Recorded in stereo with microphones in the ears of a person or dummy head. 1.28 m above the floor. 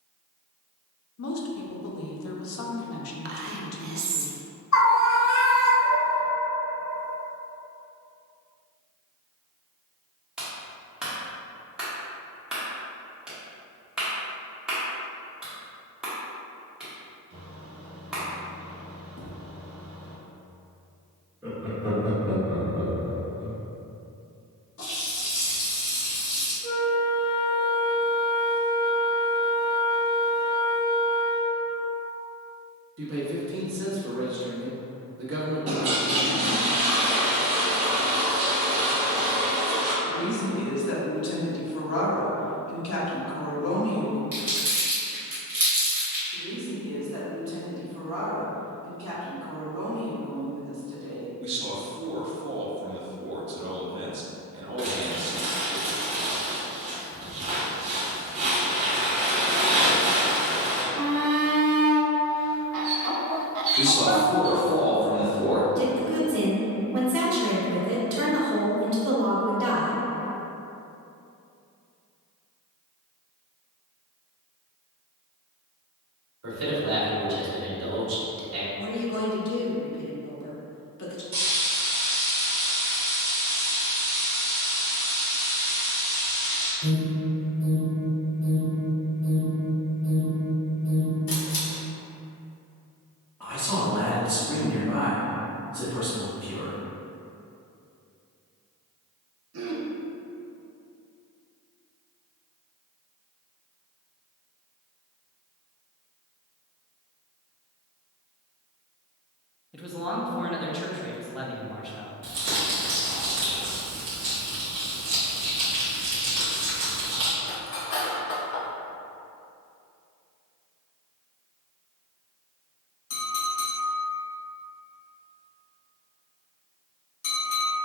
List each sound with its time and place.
1.2 s a woman speaking: 75° left (ahead or behind), 0.6 m
3.2 s whispering: 50° right (ahead or behind), 0.6 m
4.7 s a scream: 75° left (ahead or behind), 1.8 m
10.4 s a clap: 5° right (ahead or behind), 1.0 m
17.3 s a microwave: 80° right, 1.0 m
19.2 s tapping: 60° left (ahead or behind), 0.9 m
21.4 s laughter: 10° right (ahead or behind), 1.0 m
24.8 s a running tap: 65° left (ahead or behind), 1.8 m
26.6 s a flute: 45° right (ahead or behind), 0.9 m
33.0 s a man speaking: 60° right (ahead or behind), 1.0 m
35.7 s a toilet flushing: 35° right (ahead or behind), 0.9 m
40.0 s a woman speaking: 75° left (ahead or behind), 0.9 m
44.3 s crumpling: 10° right (ahead or behind), 1.2 m
46.3 s a woman speaking: 30° right (ahead or behind), 0.9 m
51.4 s a man speaking: 35° right (ahead or behind), 0.8 m
54.8 s crumpling: 40° right (ahead or behind), 0.7 m
61.0 s a shout: 70° right (ahead or behind), 0.6 m
63.8 s a man speaking: 35° left (ahead or behind), 1.6 m
65.7 s a woman speaking: 70° right (ahead or behind), 1.0 m
76.4 s a man speaking: 65° right (ahead or behind), 1.3 m
78.8 s a woman speaking: 65° left (ahead or behind), 0.9 m
81.3 s frying: 30° right (ahead or behind), 1.3 m
86.8 s an alarm: 25° left (ahead or behind), 1.5 m
91.3 s a camera shutter: 55° left (ahead or behind), 1.1 m
93.4 s a man speaking: 10° left (ahead or behind), 1.0 m
99.5 s throat clearing: 75° right (ahead or behind), 0.7 m
109.7 s a man speaking: centre (ahead or behind), 0.6 m
112.2 s crumpling: 50° right (ahead or behind), 0.7 m
117.4 s cutlery clinking: 60° left (ahead or behind), 0.7 m
123.1 s a clink: 70° left (ahead or behind), 1.3 m